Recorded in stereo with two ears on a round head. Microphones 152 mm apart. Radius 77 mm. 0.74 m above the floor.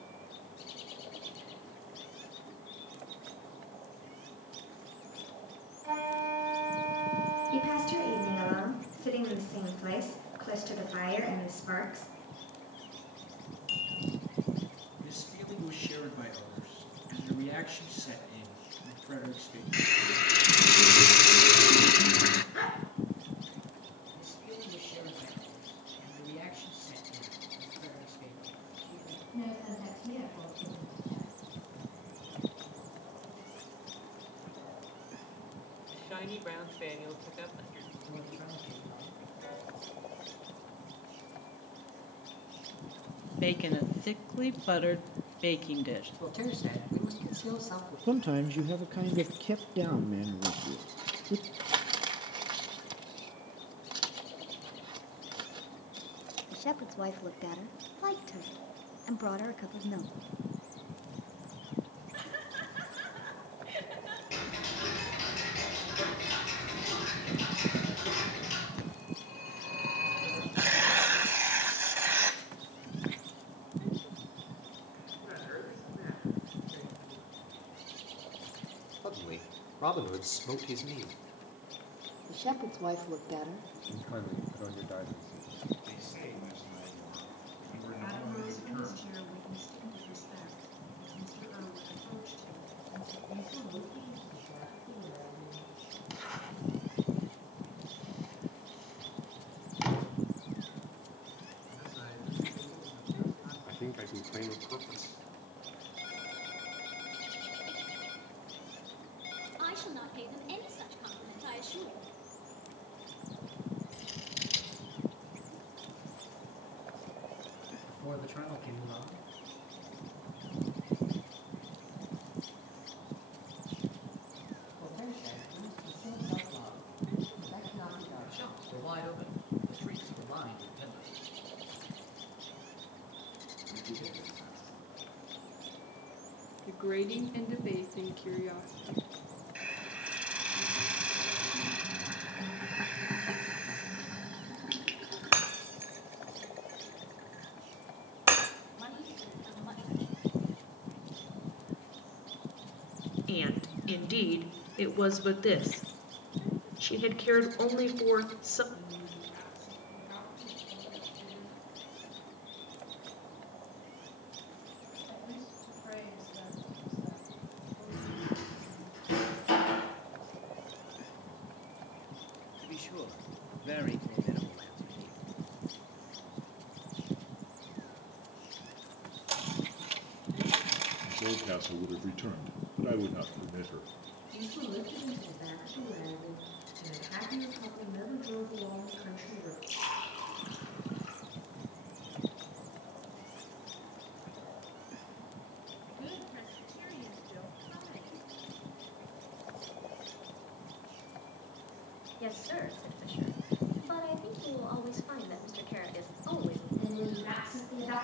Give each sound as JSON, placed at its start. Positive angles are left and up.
{"t": 5.8, "sound": "a flute", "side_deg": -20, "distance_m": 4.0}
{"t": 7.5, "sound": "a woman speaking", "side_deg": 60, "distance_m": 10.0}
{"t": 13.7, "sound": "a chime", "side_deg": 40, "distance_m": 1.8}
{"t": 15.0, "sound": "a man speaking", "side_deg": 40, "distance_m": 6.5}
{"t": 19.7, "sound": "a hiss", "side_deg": 60, "distance_m": 0.8}
{"t": 22.5, "sound": "a dog barking", "side_deg": 85, "distance_m": 4.0}
{"t": 24.1, "sound": "a man speaking", "side_deg": 60, "distance_m": 6.0}
{"t": 29.3, "sound": "a woman speaking", "side_deg": 15, "distance_m": 7.5}
{"t": 35.9, "sound": "a man speaking", "side_deg": 5, "distance_m": 3.0}
{"t": 37.9, "sound": "a man speaking", "side_deg": 50, "distance_m": 6.0}
{"t": 39.4, "sound": "a piano", "side_deg": 85, "distance_m": 7.5}
{"t": 43.4, "sound": "a woman speaking", "side_deg": 45, "distance_m": 1.0}
{"t": 46.2, "sound": "a man speaking", "side_deg": 30, "distance_m": 5.5}
{"t": 48.1, "sound": "a man speaking", "side_deg": -30, "distance_m": 0.6}
{"t": 50.4, "sound": "knocking", "side_deg": -25, "distance_m": 0.7}
{"t": 56.5, "sound": "a woman speaking", "side_deg": 60, "distance_m": 1.0}
{"t": 62.1, "sound": "laughter", "side_deg": -35, "distance_m": 4.0}
{"t": 64.3, "sound": "ticking", "side_deg": 45, "distance_m": 7.0}
{"t": 68.8, "sound": "a phone ringing", "side_deg": 80, "distance_m": 4.5}
{"t": 70.5, "sound": "tearing paper", "side_deg": -15, "distance_m": 1.4}
{"t": 75.2, "sound": "a woman speaking", "side_deg": 70, "distance_m": 9.0}
{"t": 79.0, "sound": "a man speaking", "side_deg": 35, "distance_m": 1.8}
{"t": 82.3, "sound": "a woman speaking", "side_deg": -25, "distance_m": 2.0}
{"t": 83.9, "sound": "a man speaking", "side_deg": 25, "distance_m": 1.1}
{"t": 85.9, "sound": "a man speaking", "side_deg": 65, "distance_m": 6.0}
{"t": 88.0, "sound": "a woman speaking", "side_deg": 15, "distance_m": 7.0}
{"t": 93.3, "sound": "a woman speaking", "side_deg": 10, "distance_m": 6.5}
{"t": 96.1, "sound": "a zipper", "side_deg": 0, "distance_m": 3.0}
{"t": 101.7, "sound": "a man speaking", "side_deg": 20, "distance_m": 6.5}
{"t": 103.7, "sound": "a man speaking", "side_deg": 15, "distance_m": 1.7}
{"t": 106.0, "sound": "a ringtone", "side_deg": 75, "distance_m": 2.5}
{"t": 109.6, "sound": "a woman speaking", "side_deg": -35, "distance_m": 2.5}
{"t": 113.9, "sound": "scissors", "side_deg": 45, "distance_m": 3.0}
{"t": 117.9, "sound": "a man speaking", "side_deg": 80, "distance_m": 6.5}
{"t": 124.8, "sound": "a man speaking", "side_deg": 30, "distance_m": 4.5}
{"t": 128.3, "sound": "a man speaking", "side_deg": 60, "distance_m": 4.5}
{"t": 133.6, "sound": "a man speaking", "side_deg": 75, "distance_m": 7.5}
{"t": 136.7, "sound": "a woman speaking", "side_deg": 50, "distance_m": 1.6}
{"t": 139.6, "sound": "a hiss", "side_deg": -5, "distance_m": 0.9}
{"t": 145.3, "sound": "breaking glass", "side_deg": -15, "distance_m": 1.6}
{"t": 148.8, "sound": "a woman speaking", "side_deg": 15, "distance_m": 4.5}
{"t": 153.3, "sound": "a woman speaking", "side_deg": 65, "distance_m": 1.9}
{"t": 158.7, "sound": "a woman speaking", "side_deg": 45, "distance_m": 7.5}
{"t": 165.1, "sound": "a woman speaking", "side_deg": 25, "distance_m": 5.5}
{"t": 167.9, "sound": "a drawer", "side_deg": 85, "distance_m": 5.0}
{"t": 172.6, "sound": "a man speaking", "side_deg": 50, "distance_m": 1.2}
{"t": 179.3, "sound": "knocking", "side_deg": -35, "distance_m": 0.9}
{"t": 181.1, "sound": "a man speaking", "side_deg": -45, "distance_m": 1.2}
{"t": 184.3, "sound": "a woman speaking", "side_deg": 70, "distance_m": 6.0}
{"t": 189.6, "sound": "a splash", "side_deg": 45, "distance_m": 6.0}
{"t": 195.9, "sound": "a woman speaking", "side_deg": 35, "distance_m": 6.0}
{"t": 202.2, "sound": "a woman speaking", "side_deg": 70, "distance_m": 3.0}
{"t": 206.8, "sound": "a woman speaking", "side_deg": 35, "distance_m": 10.0}